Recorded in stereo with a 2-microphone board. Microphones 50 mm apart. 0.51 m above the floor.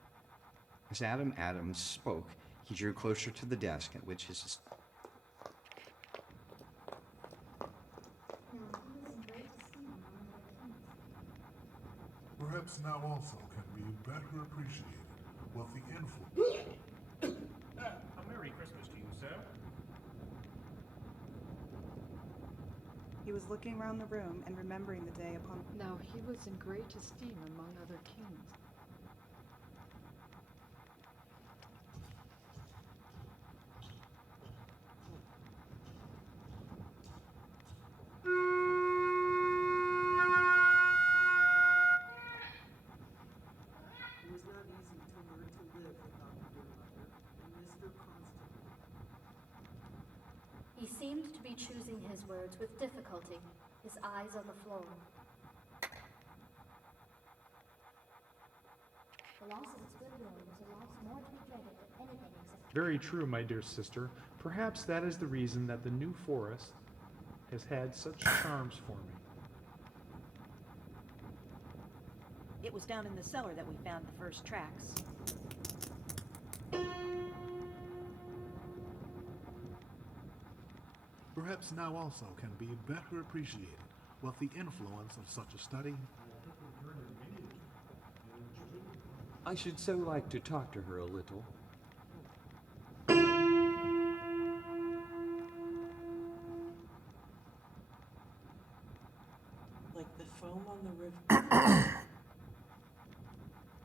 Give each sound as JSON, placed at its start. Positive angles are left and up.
{"t": 0.9, "sound": "a man speaking", "side_deg": -5, "distance_m": 0.7}
{"t": 4.7, "sound": "running footsteps", "side_deg": -10, "distance_m": 1.8}
{"t": 8.5, "sound": "a woman speaking", "side_deg": 80, "distance_m": 9.0}
{"t": 12.4, "sound": "a man speaking", "side_deg": 65, "distance_m": 2.5}
{"t": 16.4, "sound": "a shout", "side_deg": 35, "distance_m": 2.0}
{"t": 18.2, "sound": "a man speaking", "side_deg": -65, "distance_m": 5.0}
{"t": 23.3, "sound": "a woman speaking", "side_deg": 20, "distance_m": 0.7}
{"t": 25.7, "sound": "a woman speaking", "side_deg": -20, "distance_m": 0.9}
{"t": 31.9, "sound": "footsteps", "side_deg": -20, "distance_m": 8.5}
{"t": 38.2, "sound": "a flute", "side_deg": 15, "distance_m": 2.0}
{"t": 42.1, "sound": "a cat meowing", "side_deg": 65, "distance_m": 8.0}
{"t": 44.2, "sound": "a woman speaking", "side_deg": 70, "distance_m": 4.0}
{"t": 50.8, "sound": "a woman speaking", "side_deg": -40, "distance_m": 2.5}
{"t": 55.8, "sound": "a clap", "side_deg": -70, "distance_m": 3.5}
{"t": 59.4, "sound": "a woman speaking", "side_deg": -60, "distance_m": 7.5}
{"t": 62.7, "sound": "a man speaking", "side_deg": -20, "distance_m": 0.8}
{"t": 68.2, "sound": "a hiss", "side_deg": -60, "distance_m": 1.1}
{"t": 72.6, "sound": "a man speaking", "side_deg": -30, "distance_m": 0.7}
{"t": 75.0, "sound": "tearing paper", "side_deg": 10, "distance_m": 1.0}
{"t": 76.7, "sound": "a piano", "side_deg": -35, "distance_m": 4.0}
{"t": 81.4, "sound": "a man speaking", "side_deg": -25, "distance_m": 0.8}
{"t": 86.2, "sound": "a man speaking", "side_deg": 25, "distance_m": 7.0}
{"t": 89.5, "sound": "a man speaking", "side_deg": 15, "distance_m": 0.8}
{"t": 93.1, "sound": "a piano", "side_deg": -70, "distance_m": 3.5}
{"t": 99.9, "sound": "a woman speaking", "side_deg": 15, "distance_m": 1.7}
{"t": 101.3, "sound": "throat clearing", "side_deg": -65, "distance_m": 0.6}